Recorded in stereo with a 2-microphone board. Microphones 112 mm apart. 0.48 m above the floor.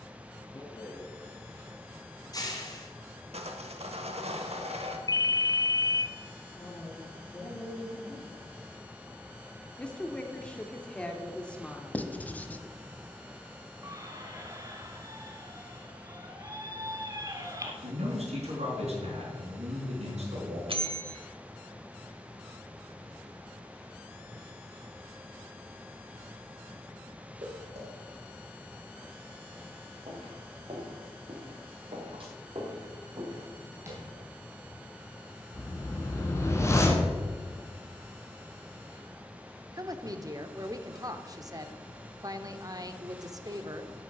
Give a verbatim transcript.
Mister Wicker shook his head with a smile. He noticed he took off his hat and leaned against the wall. "Come with me, dear, where we can talk," she said. Finally eyeing with disfavor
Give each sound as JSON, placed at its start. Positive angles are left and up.
{"t": 0.5, "sound": "a rattle", "side_deg": 35, "distance_m": 2.0}
{"t": 3.3, "sound": "sawing", "side_deg": -70, "distance_m": 1.3}
{"t": 5.1, "sound": "a ringtone", "side_deg": 35, "distance_m": 0.6}
{"t": 6.6, "sound": "a man speaking", "side_deg": 35, "distance_m": 4.0}
{"t": 9.8, "sound": "a woman speaking", "side_deg": 10, "distance_m": 1.0}
{"t": 11.9, "sound": "writing", "side_deg": 15, "distance_m": 0.8}
{"t": 13.8, "sound": "a squeak", "side_deg": -30, "distance_m": 1.5}
{"t": 17.8, "sound": "a man speaking", "side_deg": -80, "distance_m": 4.5}
{"t": 20.7, "sound": "a bell", "side_deg": -55, "distance_m": 1.2}
{"t": 27.4, "sound": "footsteps", "side_deg": -75, "distance_m": 6.0}
{"t": 33.9, "sound": "tapping", "side_deg": -25, "distance_m": 3.5}
{"t": 35.5, "sound": "a whoosh", "side_deg": 25, "distance_m": 2.0}
{"t": 39.7, "sound": "a woman speaking", "side_deg": -35, "distance_m": 0.9}